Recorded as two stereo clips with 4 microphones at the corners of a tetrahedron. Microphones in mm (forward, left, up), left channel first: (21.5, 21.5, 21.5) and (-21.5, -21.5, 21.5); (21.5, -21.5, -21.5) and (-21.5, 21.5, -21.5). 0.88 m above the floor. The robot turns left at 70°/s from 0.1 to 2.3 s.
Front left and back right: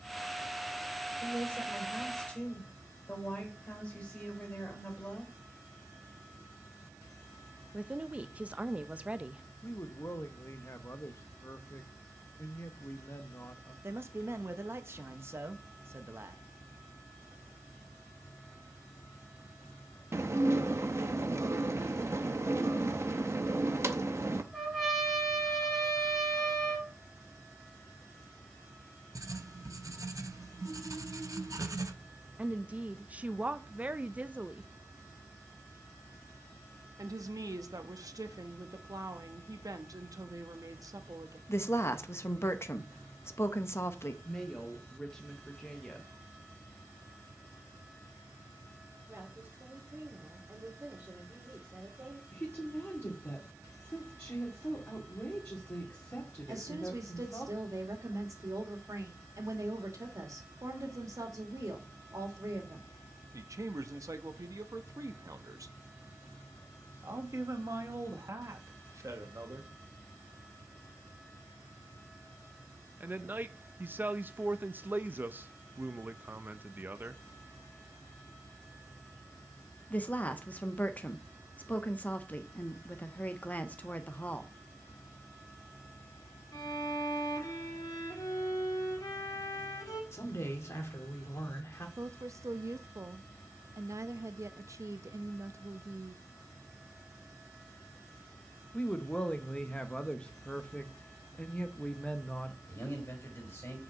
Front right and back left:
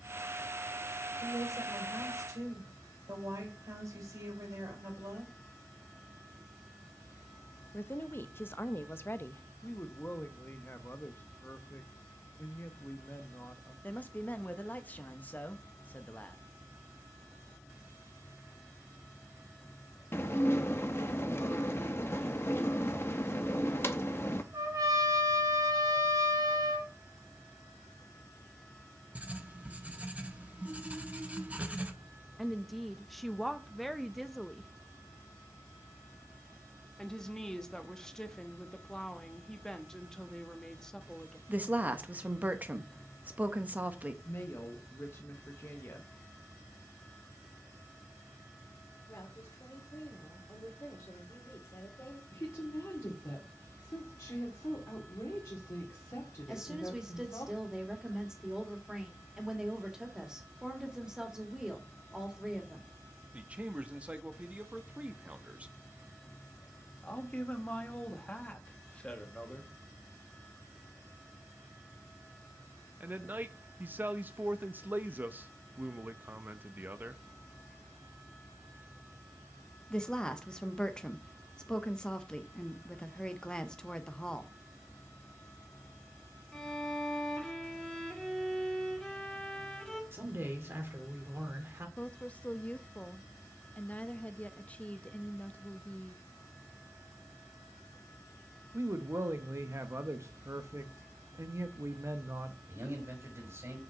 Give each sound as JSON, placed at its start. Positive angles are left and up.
{"t": 1.2, "sound": "a woman speaking", "azimuth_deg": -170, "distance_m": 3.5}
{"t": 7.7, "sound": "a woman speaking", "azimuth_deg": -75, "distance_m": 0.6}
{"t": 9.6, "sound": "a man speaking", "azimuth_deg": 5, "distance_m": 0.8}
{"t": 13.8, "sound": "a man speaking", "azimuth_deg": -100, "distance_m": 0.8}
{"t": 20.1, "sound": "dishes clattering", "azimuth_deg": -95, "distance_m": 0.7}
{"t": 24.5, "sound": "a trumpet", "azimuth_deg": 135, "distance_m": 2.5}
{"t": 29.1, "sound": "writing", "azimuth_deg": -160, "distance_m": 0.7}
{"t": 32.4, "sound": "a woman speaking", "azimuth_deg": -135, "distance_m": 0.6}
{"t": 37.0, "sound": "a woman speaking", "azimuth_deg": -125, "distance_m": 1.0}
{"t": 41.5, "sound": "a woman speaking", "azimuth_deg": 80, "distance_m": 0.8}
{"t": 44.2, "sound": "a woman speaking", "azimuth_deg": -30, "distance_m": 1.0}
{"t": 49.1, "sound": "a woman speaking", "azimuth_deg": -85, "distance_m": 2.0}
{"t": 52.3, "sound": "a woman speaking", "azimuth_deg": -10, "distance_m": 2.0}
{"t": 56.5, "sound": "a woman speaking", "azimuth_deg": -145, "distance_m": 2.0}
{"t": 63.3, "sound": "a man speaking", "azimuth_deg": -155, "distance_m": 0.8}
{"t": 67.0, "sound": "a man speaking", "azimuth_deg": -110, "distance_m": 1.3}
{"t": 73.0, "sound": "a man speaking", "azimuth_deg": 180, "distance_m": 0.5}
{"t": 79.9, "sound": "a woman speaking", "azimuth_deg": 20, "distance_m": 0.6}
{"t": 86.5, "sound": "a violin", "azimuth_deg": 40, "distance_m": 1.7}
{"t": 90.1, "sound": "a man speaking", "azimuth_deg": 85, "distance_m": 2.0}
{"t": 92.0, "sound": "a woman speaking", "azimuth_deg": -110, "distance_m": 0.6}
{"t": 98.7, "sound": "a man speaking", "azimuth_deg": 115, "distance_m": 0.9}
{"t": 102.7, "sound": "a man speaking", "azimuth_deg": 95, "distance_m": 4.0}